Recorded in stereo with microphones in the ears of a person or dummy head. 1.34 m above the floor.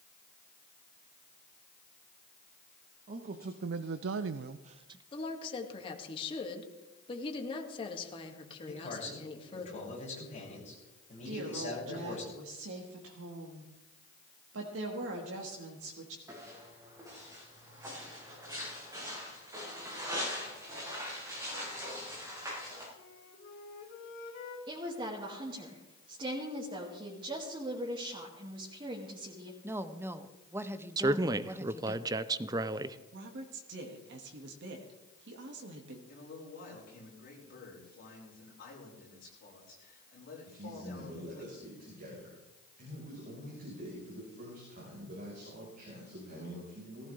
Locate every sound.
3.1 s a man speaking: 40° right (ahead or behind), 1.3 m; by 5.0 s 25° right (ahead or behind), 0.9 m
5.1 s a woman speaking: 30° left (ahead or behind), 2 m
8.7 s a man speaking: 40° left (ahead or behind), 7 m
11.2 s a woman speaking: 80° right, 1.7 m
16.3 s footsteps: 20° right (ahead or behind), 3.5 m
23.0 s a flute: 50° left (ahead or behind), 2.5 m
24.7 s a woman speaking: 30° right (ahead or behind), 2.5 m
29.6 s a woman speaking: 15° right (ahead or behind), 1.0 m
31.0 s a man speaking: 20° right (ahead or behind), 0.6 m
33.1 s a woman speaking: 70° right (ahead or behind), 2 m
36.1 s a man speaking: 55° left (ahead or behind), 6 m
40.5 s a man speaking: 55° right (ahead or behind), 5 m